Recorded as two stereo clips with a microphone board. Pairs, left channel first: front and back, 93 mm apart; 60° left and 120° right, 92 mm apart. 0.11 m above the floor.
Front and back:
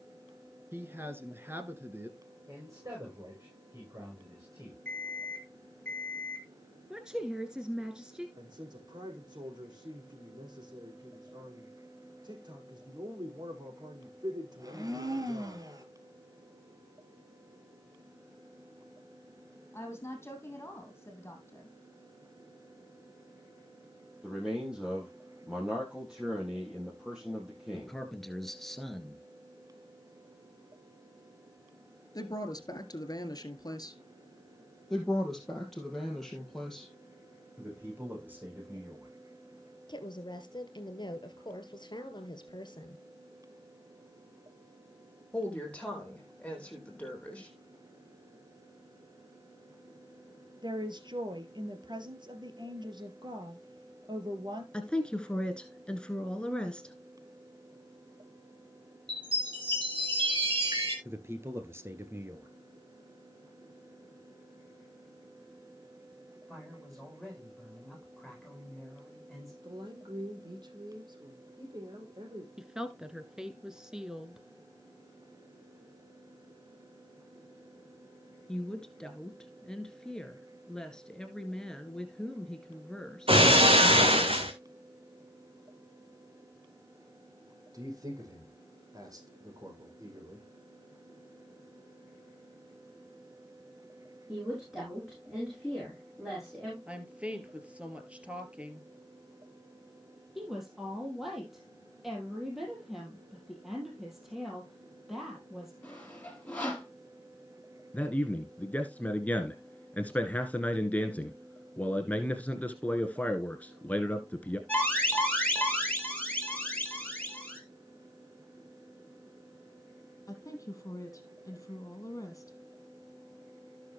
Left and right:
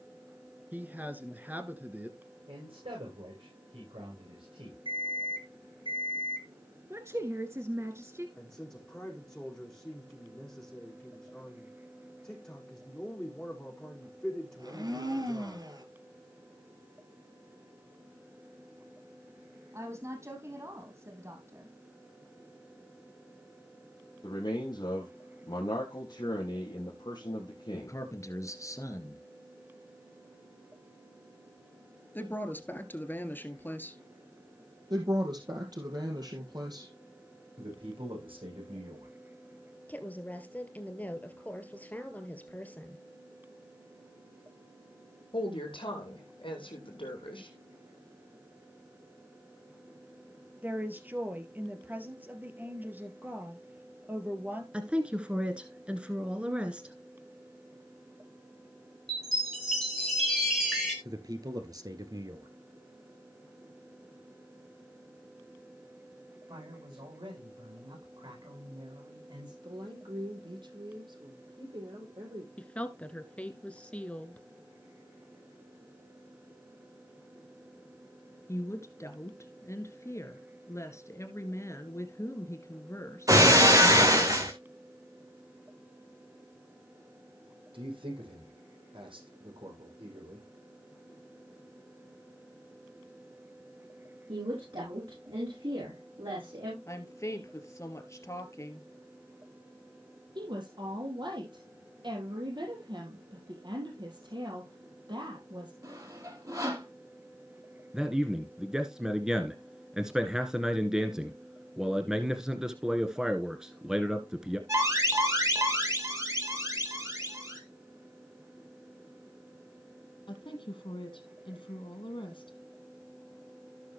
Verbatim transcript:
He has inhabited it. Instead of which, he grounded his teeth. Much inherits his majesty. And since a private soldier seems to be necessary to this army, TikTok is the only one of our party fitted to execute the job. I was not joking at all, said the doctor. The remains of monarchical tyranny in the person of the king. The carpenter's son. They brought us back to the vanishing place. They brought us back to the vanishing place. To the people of the state of New York. Kit was arrested, and the note, of course, was found on his person. Hold your tongue, answered the dervish. There is joy in the presence of the angels of God over one. I thank you for it, and for all the rest. To the people of the state of New York. Fire was already burning up, crackling merrily, and the light green beach waves were peeping out everywhere. She felt that her fate was sealed. He would doubt and fear, lest every man with whom he conversed. Do you think of him? Asked the corporal eagerly. He would doubt and fear, lest every... I'm faint with so much talking. He was all white, every bit of him, at the end of his tail. That was... That evening, the guests met again, and spent half the night in dancing, while a magnificent display of fireworks lighted up the piazza. I thank you for it, and for all the rest.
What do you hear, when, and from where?
0.7 s a man speaking: 165° right, 1.6 m
2.5 s a man speaking: 120° right, 8 m
4.8 s an alarm clock: 80° left, 2.5 m
6.9 s a woman speaking: 105° right, 1.2 m
8.4 s a man speaking: 140° left, 5.5 m
14.6 s a blender: 145° right, 1.7 m
19.7 s a woman speaking: 60° right, 3.5 m
24.2 s a man speaking: 100° left, 3.5 m
27.7 s a man speaking: 85° left, 1.9 m
32.1 s a woman speaking: straight ahead, 1.6 m
34.9 s a woman speaking: 85° right, 2.5 m
37.6 s a man speaking: 110° right, 7.5 m
39.9 s a woman speaking: 10° right, 1.8 m
45.3 s a woman speaking: 75° left, 4.5 m
50.6 s a woman speaking: 175° left, 1.9 m
54.7 s a woman speaking: 65° right, 1.4 m
59.1 s a chime: 145° left, 4.5 m
61.0 s a man speaking: 130° right, 1.7 m
66.5 s a man speaking: 90° right, 10 m
69.6 s a woman speaking: 145° right, 4.5 m
72.6 s a woman speaking: 110° left, 1.1 m
78.5 s a woman speaking: 75° left, 1.8 m
83.3 s breaking glass: 170° right, 2.5 m
87.7 s a man speaking: 135° right, 5.5 m
94.3 s a woman speaking: 95° right, 6.5 m
96.9 s a woman speaking: 105° left, 2.5 m
100.3 s a woman speaking: 95° right, 3 m
105.8 s sawing: 75° right, 3 m
107.9 s a man speaking: 50° right, 1.4 m
114.7 s an alarm: 70° right, 4 m
120.3 s a woman speaking: 50° left, 3 m